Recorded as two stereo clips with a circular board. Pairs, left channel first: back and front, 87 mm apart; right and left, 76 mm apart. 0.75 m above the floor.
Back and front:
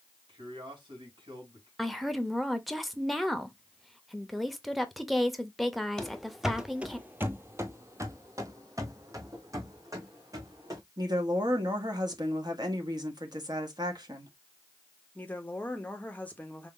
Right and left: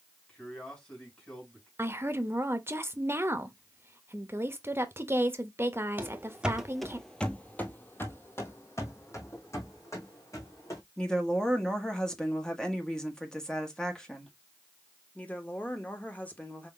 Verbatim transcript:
Curiosity killed the... I heard him roar just now, and Billy stood up to gaze with big eyes at the flapping can... Neither Laura nor her husband will have any reason for dissatisfaction. Neither Laura nor her husband will have...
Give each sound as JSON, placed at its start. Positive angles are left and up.
{"t": 0.3, "sound": "a man speaking", "azimuth_deg": -15, "distance_m": 3.5}
{"t": 1.8, "sound": "a woman speaking", "azimuth_deg": 90, "distance_m": 0.7}
{"t": 6.0, "sound": "running footsteps", "azimuth_deg": 110, "distance_m": 0.8}
{"t": 11.0, "sound": "a woman speaking", "azimuth_deg": -10, "distance_m": 1.4}
{"t": 15.2, "sound": "a woman speaking", "azimuth_deg": -130, "distance_m": 1.0}